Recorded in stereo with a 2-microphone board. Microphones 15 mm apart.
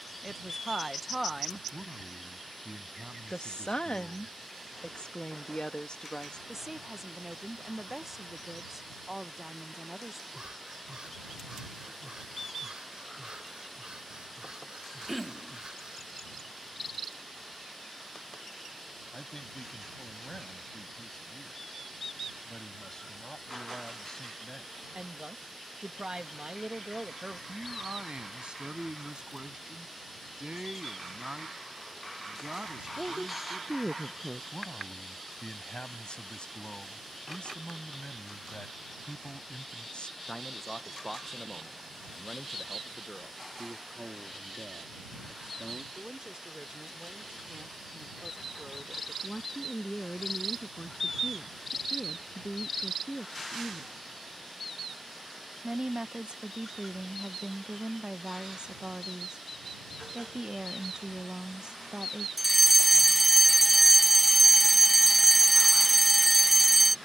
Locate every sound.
0.2 s a woman speaking: 5° right (ahead or behind)
1.7 s a man speaking: 55° right (ahead or behind)
3.3 s a woman speaking: 75° left (ahead or behind)
6.5 s a woman speaking: 15° right (ahead or behind)
10.3 s breathing: 75° right (ahead or behind)
15.1 s throat clearing: 15° right (ahead or behind)
19.1 s a man speaking: 40° left (ahead or behind)
24.9 s a woman speaking: 75° right (ahead or behind)
27.5 s a man speaking: 75° right (ahead or behind)
33.0 s a woman speaking: 10° right (ahead or behind)
34.5 s a man speaking: 85° left
40.3 s a man speaking: 15° left (ahead or behind)
43.6 s a man speaking: 65° right (ahead or behind)
46.0 s a woman speaking: 90° right
49.2 s a woman speaking: 60° left (ahead or behind)
55.6 s a woman speaking: 65° right (ahead or behind)
62.4 s a fire alarm: centre (ahead or behind)